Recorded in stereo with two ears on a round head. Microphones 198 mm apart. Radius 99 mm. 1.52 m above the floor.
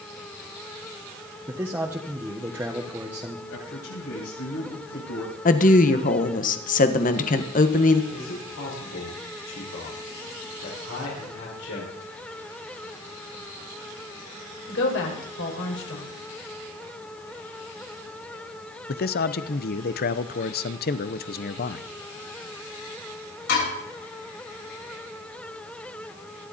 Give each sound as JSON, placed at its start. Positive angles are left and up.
{"t": 1.5, "sound": "a man speaking", "side_deg": -10, "distance_m": 1.5}
{"t": 3.5, "sound": "a man speaking", "side_deg": 70, "distance_m": 9.5}
{"t": 5.5, "sound": "a woman speaking", "side_deg": 40, "distance_m": 1.4}
{"t": 8.1, "sound": "a man speaking", "side_deg": 65, "distance_m": 6.0}
{"t": 14.7, "sound": "a woman speaking", "side_deg": 60, "distance_m": 5.5}
{"t": 18.9, "sound": "a man speaking", "side_deg": 45, "distance_m": 0.8}
{"t": 23.5, "sound": "dishes clattering", "side_deg": 55, "distance_m": 10.0}